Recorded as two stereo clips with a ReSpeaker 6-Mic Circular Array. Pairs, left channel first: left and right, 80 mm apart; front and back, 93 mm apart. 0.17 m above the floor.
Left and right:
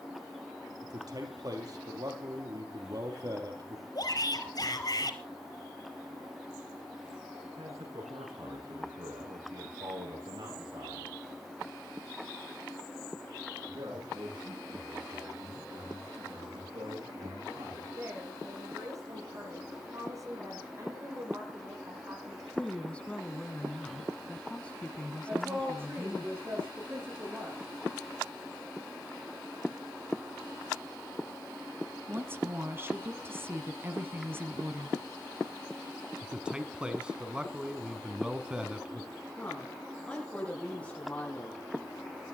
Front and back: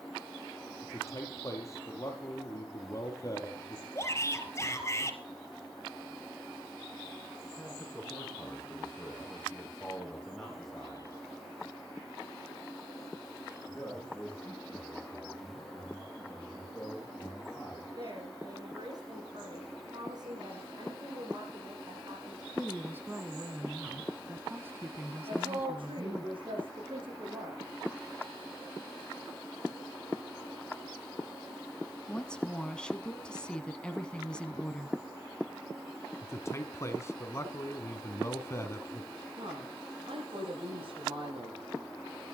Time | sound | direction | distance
0.8 | a man speaking | 55° right | 4.5 m
4.0 | a shout | 60° left | 4 m
7.6 | a man speaking | 90° right | 9 m
13.6 | a man speaking | 75° right | 9.5 m
18.0 | a woman speaking | 140° right | 8 m
22.5 | a woman speaking | 145° left | 1.3 m
25.3 | a woman speaking | 155° right | 9 m
32.1 | a woman speaking | 70° right | 1.2 m
36.2 | a man speaking | 20° right | 1.6 m
39.4 | a woman speaking | 165° left | 8 m